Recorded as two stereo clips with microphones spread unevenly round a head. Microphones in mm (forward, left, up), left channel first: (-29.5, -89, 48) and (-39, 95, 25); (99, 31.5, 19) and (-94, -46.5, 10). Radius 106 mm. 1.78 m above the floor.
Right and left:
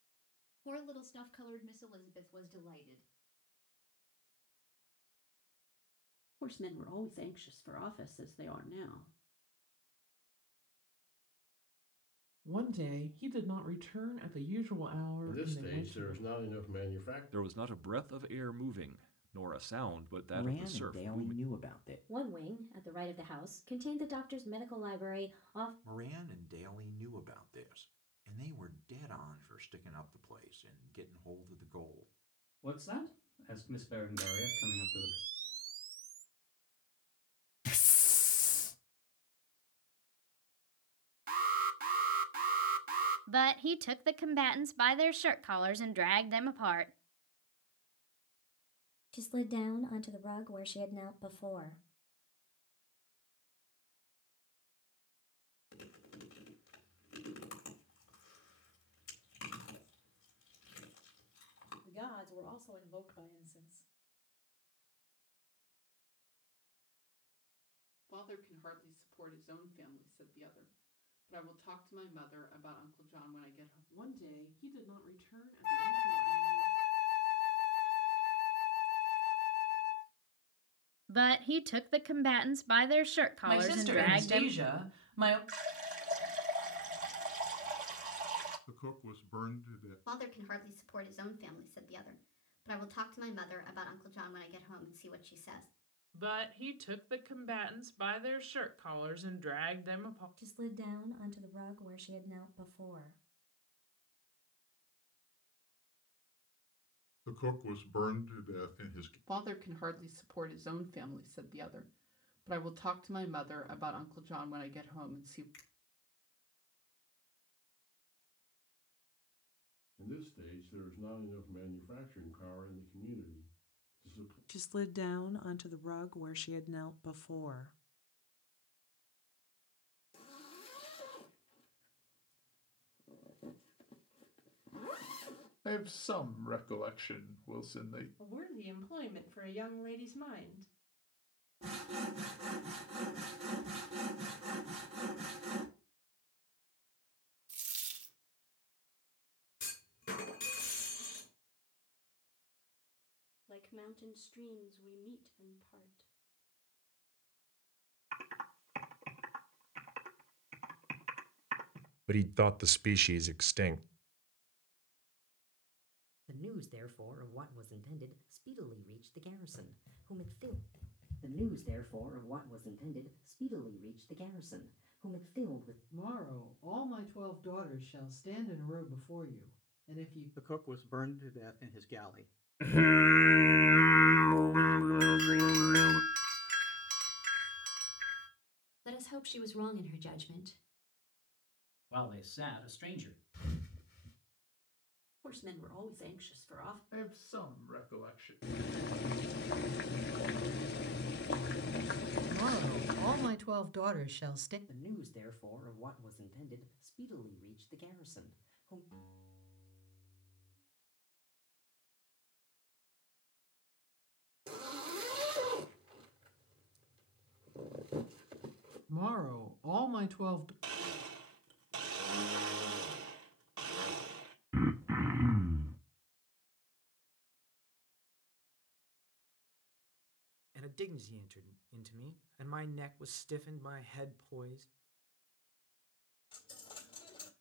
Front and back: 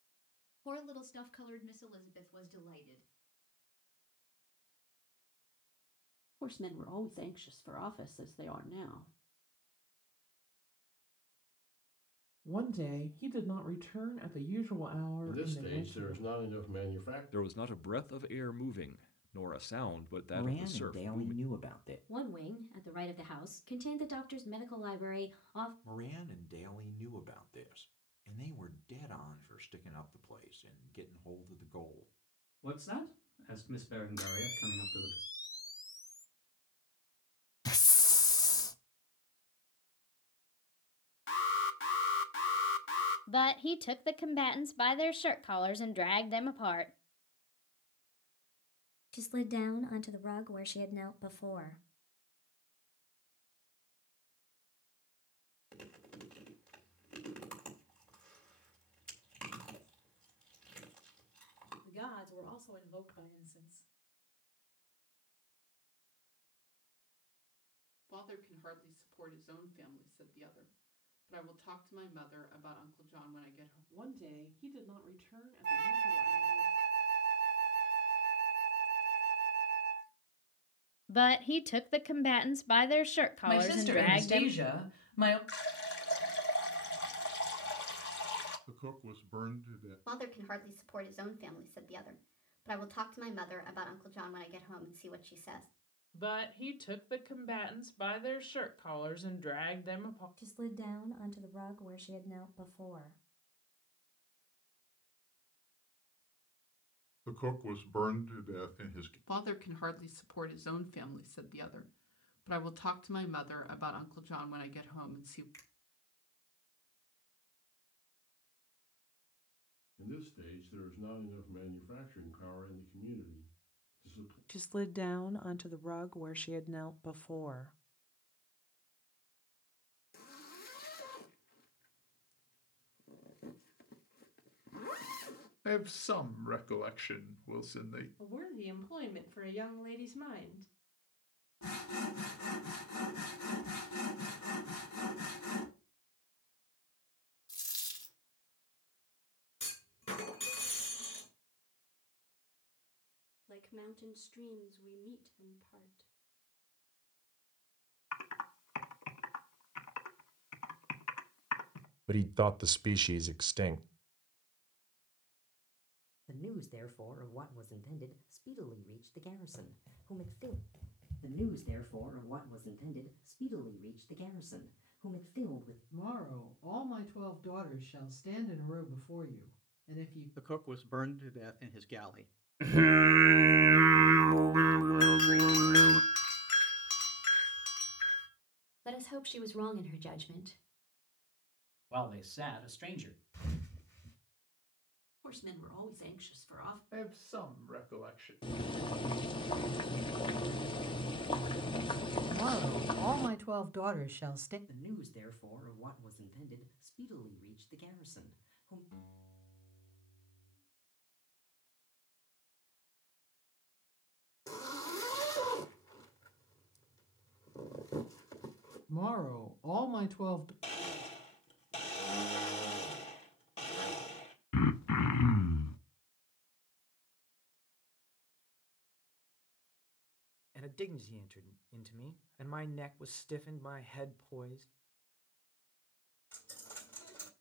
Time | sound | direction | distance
0.7 | a woman speaking | 45° right | 1.4 m
6.4 | a woman speaking | 45° right | 0.9 m
12.4 | a woman speaking | 100° left | 1.6 m
15.2 | a man speaking | 40° right | 3.5 m
17.3 | a man speaking | 65° left | 0.6 m
20.3 | a man speaking | 35° right | 0.8 m
22.1 | a woman speaking | 15° left | 3.5 m
25.8 | a man speaking | 80° left | 1.2 m
32.6 | a man speaking | 15° right | 3.5 m
34.2 | a camera shutter | 95° left | 0.7 m
37.6 | a hiss | 45° right | 0.6 m
41.3 | an alarm | 55° left | 1.3 m
43.3 | a woman speaking | 90° left | 0.6 m
49.1 | a woman speaking | 20° right | 1.2 m
55.7 | chewing | 65° right | 4 m
61.8 | a woman speaking | 15° right | 4.5 m
68.1 | a woman speaking | 30° right | 5 m
73.9 | a woman speaking | 70° right | 4 m
75.6 | a flute | 115° right | 0.5 m
81.1 | a woman speaking | 65° left | 0.5 m
83.5 | a woman speaking | 65° left | 2.5 m
85.5 | a running tap | 40° left | 1.4 m
88.7 | a man speaking | 95° right | 1.3 m
90.1 | a woman speaking | 60° right | 3 m
96.1 | a woman speaking | 90° left | 1.5 m
100.4 | a woman speaking | 100° left | 1.8 m
107.3 | a man speaking | 60° right | 1.6 m
109.3 | a woman speaking | 20° left | 1.6 m
115.5 | a finger snap | 55° right | 3.5 m
120.0 | a man speaking | 15° right | 3.5 m
124.5 | a woman speaking | 60° right | 0.6 m
130.1 | a zipper | 25° right | 1.1 m
135.7 | a man speaking | 20° right | 1.3 m
138.2 | a woman speaking | 30° right | 3.5 m
141.6 | sawing | 30° left | 3 m
147.5 | a dropped coin | 70° left | 1.3 m
149.6 | a clunk | 35° right | 5.5 m
153.5 | a woman speaking | 20° right | 4.5 m
158.1 | typing on a keyboard | 30° left | 1.2 m
162.1 | a man speaking | 130° left | 0.5 m
166.3 | a man speaking | 95° left | 1.2 m
169.5 | running footsteps | 65° right | 3.5 m
171.2 | a man speaking | 5° left | 3.5 m
175.9 | a woman speaking | 25° right | 2 m
180.4 | a man speaking | 55° right | 0.7 m
182.6 | singing | 110° right | 0.8 m
185.0 | a doorbell | 40° left | 1.6 m
188.8 | a woman speaking | 60° right | 2 m
191.9 | a man speaking | 70° right | 3.5 m
193.3 | a thud | 55° right | 2.5 m
195.2 | a woman speaking | 15° left | 4.5 m
196.9 | a man speaking | 65° right | 3 m
198.4 | boiling | 45° right | 0.6 m
202.3 | a woman speaking | 120° left | 0.9 m
204.7 | a man speaking | 15° right | 4 m
208.9 | a guitar | 20° right | 6 m
214.5 | a zipper | 55° left | 1.5 m
218.9 | a woman speaking | 90° left | 1.4 m
220.6 | a blender | 80° left | 1.6 m
224.5 | throat clearing | 15° left | 0.7 m
230.6 | a man speaking | 105° left | 0.8 m
236.3 | a dropped coin | 50° right | 1.7 m